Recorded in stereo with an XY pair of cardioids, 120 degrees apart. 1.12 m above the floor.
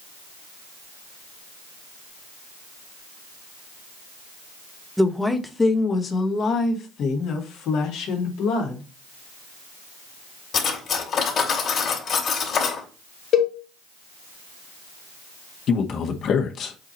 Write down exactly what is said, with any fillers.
The white thing was a live thing of flesh and blood. He will tell the parrots.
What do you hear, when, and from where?
5.0 s a woman speaking: 5° right, 1.2 m; by 8.8 s 80° left, 2.5 m
10.5 s cutlery clinking: 45° left, 3.5 m
13.3 s a cowbell: 60° left, 1.8 m
15.7 s a man speaking: 55° left, 1.7 m